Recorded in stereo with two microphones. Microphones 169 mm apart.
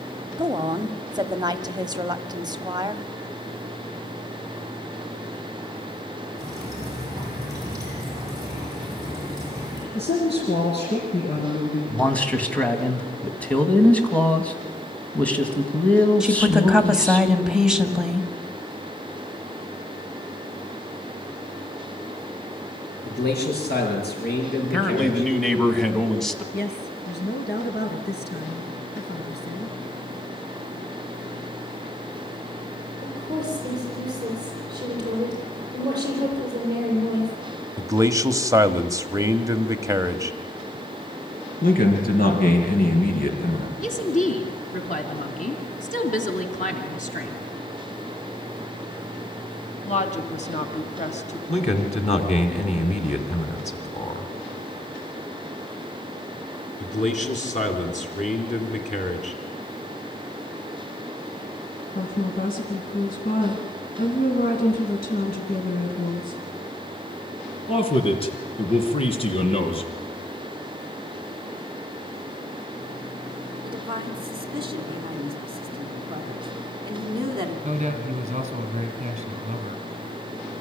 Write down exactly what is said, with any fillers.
"Go on," said the knight to his reluctant squire. The same squall struck the other monstrous dragon with Tilda in his claws was just a little. She put the cup aside impatiently. A glacial silence reigned in the Apparently carriage. The new neighbor had only st- Yes, there's no doubt about it this time, her father said. Of course these are useless, she retorted, and what she hoped was a merry noise. A glacial silence reigned in the carriage. Lincoln did not gain any immediate memory. Yes, indeed, replied the monkey, still busily climbing the string. Logic was not repressed. Lincoln did not gain any immediate eminence at the bar. A glacial silence reigned in the carriage. Nothing bicycle close by, and we'll ride into the town together at once. Off with it. It will freeze to your nose. He divined suspicion behind his persistent request, and he knew that... No doubt he was also a very passionate lover.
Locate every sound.
0.4 s a woman speaking: 25° right (ahead or behind), 1.0 m
6.4 s dripping: 20° right (ahead or behind), 8 m
9.9 s a man speaking: 70° left (ahead or behind), 8 m
11.9 s a man speaking: 10° left (ahead or behind), 2 m
16.2 s a woman speaking: 5° right (ahead or behind), 1.7 m
23.1 s a man speaking: 75° left (ahead or behind), 6 m
24.6 s a man speaking: 5° left (ahead or behind), 1.9 m
26.5 s a woman speaking: 75° left (ahead or behind), 3.5 m
33.0 s a woman speaking: 25° right (ahead or behind), 8 m
37.8 s a man speaking: 20° right (ahead or behind), 1.0 m
41.6 s a man speaking: 60° left (ahead or behind), 4 m
43.8 s a woman speaking: 50° left (ahead or behind), 3 m
49.9 s a woman speaking: 45° left (ahead or behind), 2 m
51.5 s a man speaking: 40° left (ahead or behind), 3 m
56.8 s a man speaking: 45° left (ahead or behind), 3 m
62.0 s a woman speaking: 60° left (ahead or behind), 2.5 m
67.7 s a man speaking: 35° left (ahead or behind), 3 m
73.6 s a woman speaking: 30° right (ahead or behind), 2 m
77.6 s a man speaking: 40° right (ahead or behind), 2 m